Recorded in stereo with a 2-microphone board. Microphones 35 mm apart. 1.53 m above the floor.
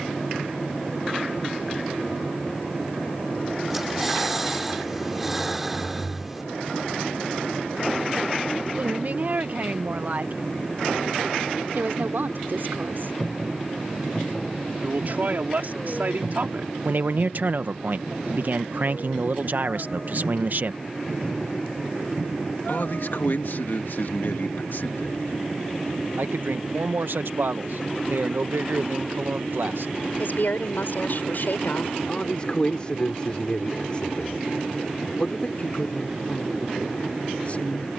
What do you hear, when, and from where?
3.7 s breathing: 5° right (ahead or behind)
8.8 s a woman speaking: 50° right (ahead or behind)
11.8 s a woman speaking: 65° right (ahead or behind)
14.8 s a man speaking: 50° right (ahead or behind)
16.9 s a man speaking: 55° right (ahead or behind)
22.7 s a man speaking: 65° left (ahead or behind)
26.2 s a man speaking: 75° right (ahead or behind)
30.2 s a woman speaking: 65° left (ahead or behind)
32.1 s a man speaking: 30° left (ahead or behind)
35.6 s a man speaking: 35° left (ahead or behind)